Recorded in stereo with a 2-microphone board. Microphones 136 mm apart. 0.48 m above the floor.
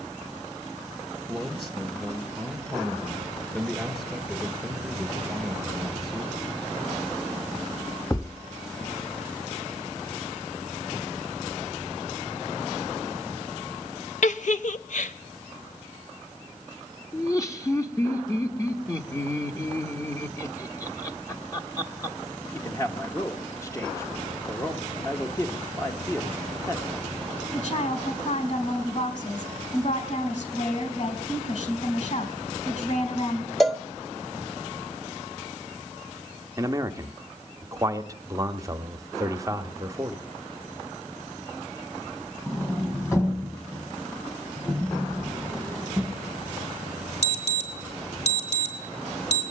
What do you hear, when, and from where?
1.3 s a man speaking: 5° left (ahead or behind), 2 m
8.1 s a thud: 10° left (ahead or behind), 0.6 m
14.2 s a giggle: 65° left (ahead or behind), 0.5 m
17.1 s laughter: 25° left (ahead or behind), 1.0 m
22.5 s a man speaking: 25° left (ahead or behind), 1.1 m
27.5 s a woman speaking: 60° left (ahead or behind), 4 m
33.6 s a cowbell: centre (ahead or behind), 0.8 m
36.6 s a man speaking: 25° right (ahead or behind), 0.7 m
42.5 s a sliding door: 20° left (ahead or behind), 3 m
47.2 s an alarm: 55° left (ahead or behind), 3 m